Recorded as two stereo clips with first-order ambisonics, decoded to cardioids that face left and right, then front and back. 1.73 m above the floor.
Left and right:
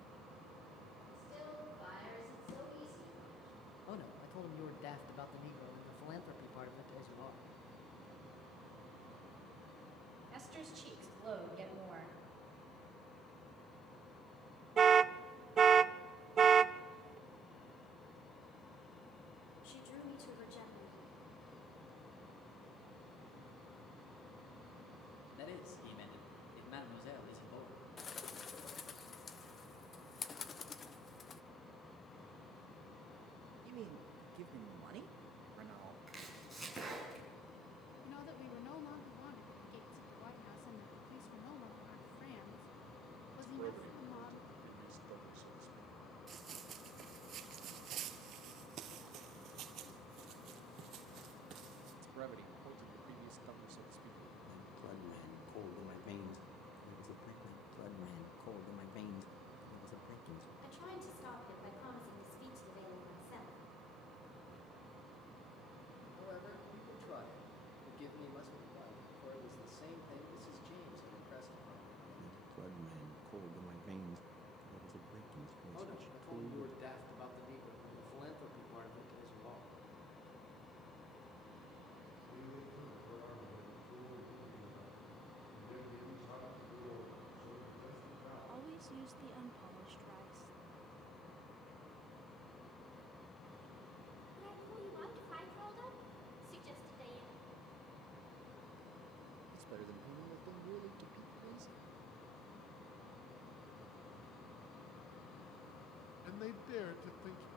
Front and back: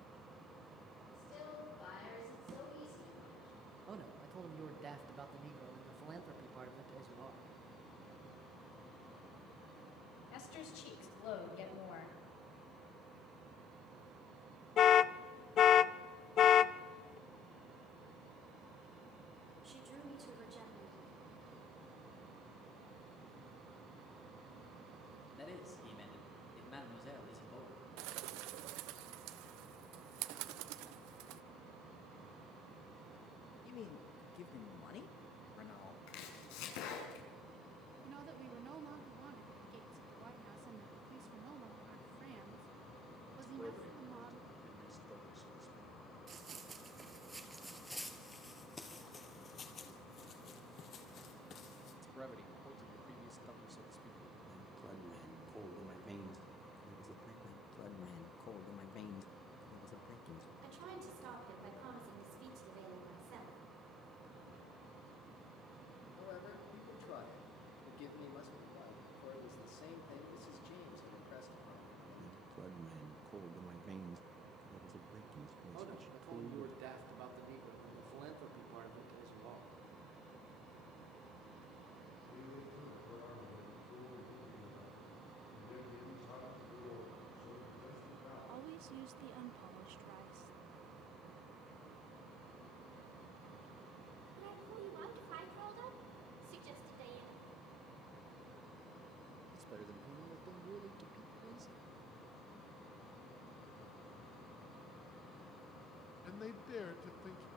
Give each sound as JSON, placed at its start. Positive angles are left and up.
{"t": 1.1, "sound": "a woman speaking", "azimuth_deg": 45, "distance_m": 9.5}
{"t": 2.5, "sound": "a thud", "azimuth_deg": 120, "distance_m": 6.0}
{"t": 3.9, "sound": "a man speaking", "azimuth_deg": 110, "distance_m": 2.0}
{"t": 10.3, "sound": "a woman speaking", "azimuth_deg": -20, "distance_m": 9.0}
{"t": 14.8, "sound": "an alarm", "azimuth_deg": -35, "distance_m": 0.8}
{"t": 19.6, "sound": "a woman speaking", "azimuth_deg": 105, "distance_m": 5.5}
{"t": 25.4, "sound": "a man speaking", "azimuth_deg": 75, "distance_m": 4.0}
{"t": 28.0, "sound": "a bird", "azimuth_deg": 160, "distance_m": 1.1}
{"t": 33.6, "sound": "a man speaking", "azimuth_deg": -50, "distance_m": 2.0}
{"t": 36.1, "sound": "chopping", "azimuth_deg": 0, "distance_m": 6.5}
{"t": 38.0, "sound": "a woman speaking", "azimuth_deg": 125, "distance_m": 2.0}
{"t": 43.4, "sound": "a man speaking", "azimuth_deg": -90, "distance_m": 3.0}
{"t": 46.3, "sound": "running footsteps", "azimuth_deg": -140, "distance_m": 2.0}
{"t": 52.0, "sound": "a man speaking", "azimuth_deg": -95, "distance_m": 1.9}
{"t": 54.5, "sound": "a man speaking", "azimuth_deg": 95, "distance_m": 3.5}
{"t": 57.4, "sound": "a man speaking", "azimuth_deg": 55, "distance_m": 1.5}
{"t": 60.6, "sound": "a woman speaking", "azimuth_deg": 140, "distance_m": 8.0}
{"t": 66.2, "sound": "a man speaking", "azimuth_deg": 30, "distance_m": 4.5}
{"t": 72.2, "sound": "a man speaking", "azimuth_deg": -145, "distance_m": 0.6}
{"t": 75.7, "sound": "a man speaking", "azimuth_deg": 155, "distance_m": 4.5}
{"t": 82.3, "sound": "a man speaking", "azimuth_deg": 50, "distance_m": 10.0}
{"t": 88.5, "sound": "a woman speaking", "azimuth_deg": -160, "distance_m": 1.1}
{"t": 94.4, "sound": "a woman speaking", "azimuth_deg": 175, "distance_m": 7.0}
{"t": 99.5, "sound": "a man speaking", "azimuth_deg": -110, "distance_m": 0.7}
{"t": 106.2, "sound": "a man speaking", "azimuth_deg": 65, "distance_m": 1.6}